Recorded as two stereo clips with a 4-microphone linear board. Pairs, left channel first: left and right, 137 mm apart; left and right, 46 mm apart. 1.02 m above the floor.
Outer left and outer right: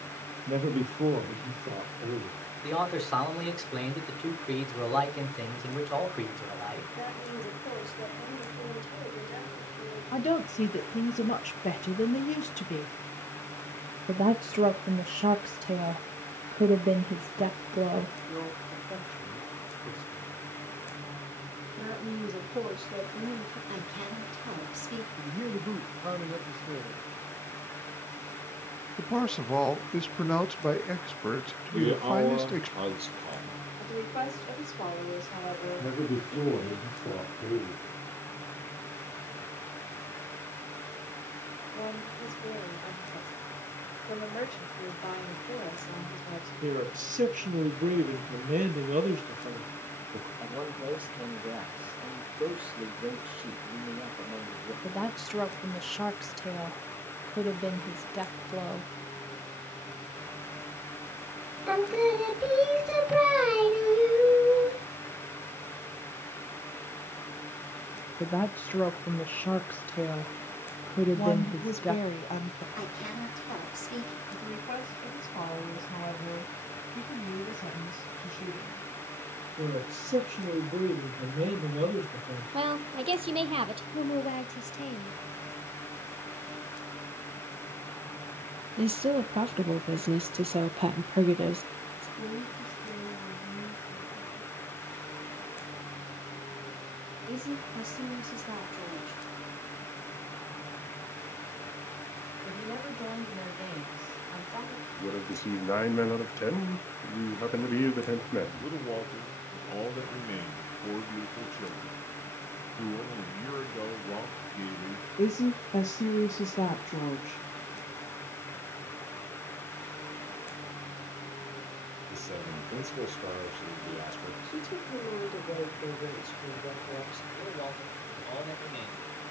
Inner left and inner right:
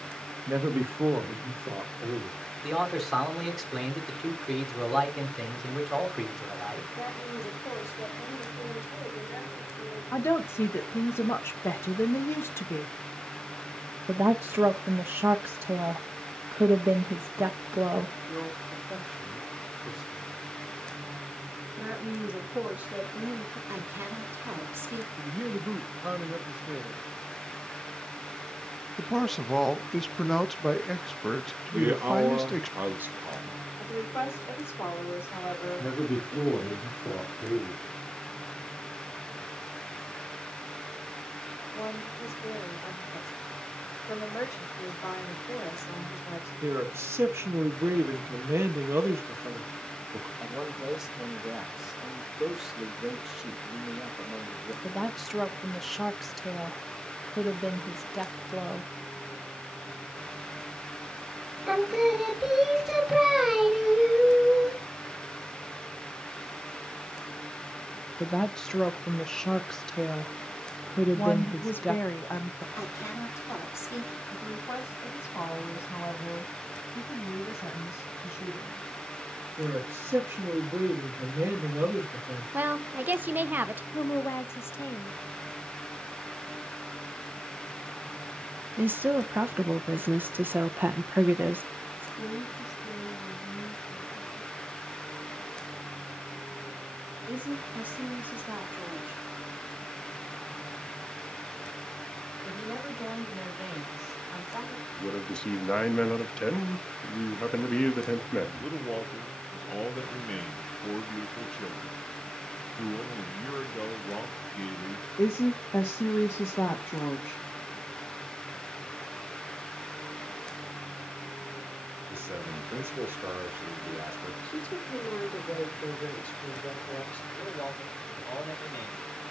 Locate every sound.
0.5 s a man speaking: 60° right (ahead or behind), 0.9 m; by 2.5 s 55° right (ahead or behind), 2 m
2.6 s a man speaking: 5° left (ahead or behind), 2.5 m
6.9 s a woman speaking: 75° left (ahead or behind), 2.5 m
10.1 s a woman speaking: 60° left (ahead or behind), 0.9 m
14.1 s a woman speaking: 75° right (ahead or behind), 0.6 m
18.3 s a man speaking: 10° right (ahead or behind), 2 m
21.8 s a woman speaking: 35° right (ahead or behind), 1.6 m
23.7 s a woman speaking: 60° right (ahead or behind), 2.5 m
25.2 s a man speaking: 25° right (ahead or behind), 0.7 m
29.0 s a man speaking: 5° left (ahead or behind), 0.5 m
31.7 s a man speaking: 45° right (ahead or behind), 1.3 m
33.8 s a woman speaking: 60° left (ahead or behind), 3.5 m
35.8 s a man speaking: 35° left (ahead or behind), 2 m
41.7 s a woman speaking: 75° left (ahead or behind), 4.5 m
46.6 s a man speaking: 70° right (ahead or behind), 1.2 m
50.4 s a man speaking: 10° right (ahead or behind), 1.3 m
54.8 s a woman speaking: centre (ahead or behind), 0.7 m
61.7 s singing: 5° right (ahead or behind), 1.0 m
68.2 s a woman speaking: 15° left (ahead or behind), 0.5 m
71.2 s a woman speaking: 50° left (ahead or behind), 0.8 m
72.8 s a woman speaking: 85° left, 6 m
74.3 s a woman speaking: 75° left (ahead or behind), 6 m
79.6 s a man speaking: 50° right (ahead or behind), 1.7 m
82.5 s a woman speaking: 45° right (ahead or behind), 0.6 m
83.9 s a woman speaking: 60° left (ahead or behind), 0.6 m
88.8 s a woman speaking: 45° right (ahead or behind), 0.6 m
92.2 s a woman speaking: 80° left, 5 m
97.3 s a woman speaking: 35° right (ahead or behind), 2 m
102.4 s a woman speaking: 10° right (ahead or behind), 3 m
104.9 s a man speaking: 20° left (ahead or behind), 0.9 m
108.6 s a man speaking: 20° left (ahead or behind), 0.8 m
115.2 s a woman speaking: 60° left (ahead or behind), 1.2 m
122.1 s a man speaking: 55° right (ahead or behind), 0.9 m
124.4 s a woman speaking: 40° left (ahead or behind), 2.5 m
127.3 s a man speaking: 70° left (ahead or behind), 2.5 m